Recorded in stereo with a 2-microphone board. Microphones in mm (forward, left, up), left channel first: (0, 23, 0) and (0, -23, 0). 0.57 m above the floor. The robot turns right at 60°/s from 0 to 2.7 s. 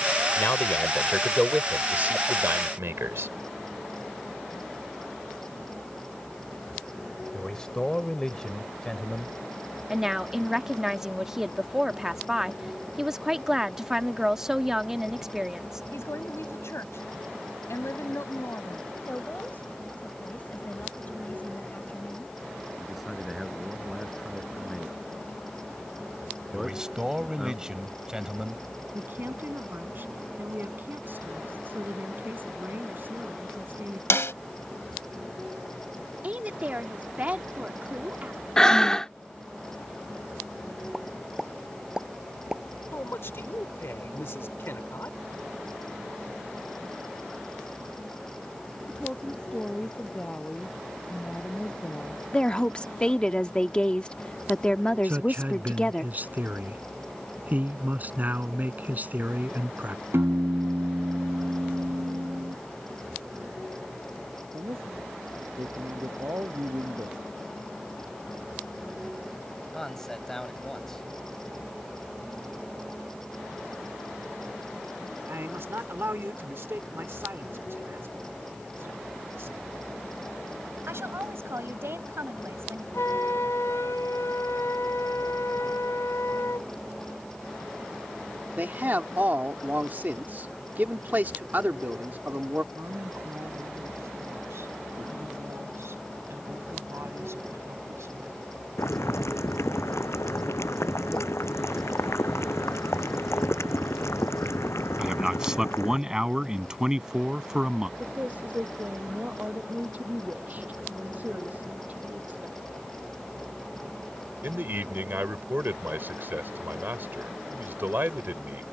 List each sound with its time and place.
0.4 s a man speaking: 125° left; by 3.3 s 95° right
7.3 s a man speaking: 15° left (ahead or behind)
9.9 s a woman speaking: 10° right (ahead or behind)
15.9 s a woman speaking: 75° left (ahead or behind)
18.9 s a woman speaking: 40° left (ahead or behind)
22.8 s a man speaking: centre (ahead or behind)
26.5 s a man speaking: 15° right (ahead or behind)
28.9 s a woman speaking: 45° right (ahead or behind)
34.1 s a snare drum: 70° left (ahead or behind)
36.2 s a woman speaking: 35° right (ahead or behind)
38.6 s breathing: 15° left (ahead or behind)
40.9 s a pop: 15° right (ahead or behind)
42.9 s a man speaking: 60° left (ahead or behind)
48.9 s a woman speaking: 20° left (ahead or behind)
52.3 s a woman speaking: 20° left (ahead or behind)
55.0 s a man speaking: 40° right (ahead or behind)
60.1 s a piano: 55° right (ahead or behind)
64.5 s a man speaking: 70° right (ahead or behind)
69.7 s a man speaking: 10° left (ahead or behind)
75.2 s a man speaking: 60° right (ahead or behind)
80.9 s a woman speaking: 70° right (ahead or behind)
82.9 s a flute: 70° left (ahead or behind)
88.6 s a man speaking: 45° right (ahead or behind)
92.7 s a woman speaking: 70° right (ahead or behind)
98.8 s boiling: 85° left
105.0 s a man speaking: 15° right (ahead or behind)
108.0 s a woman speaking: 35° right (ahead or behind)
114.4 s a man speaking: 50° right (ahead or behind)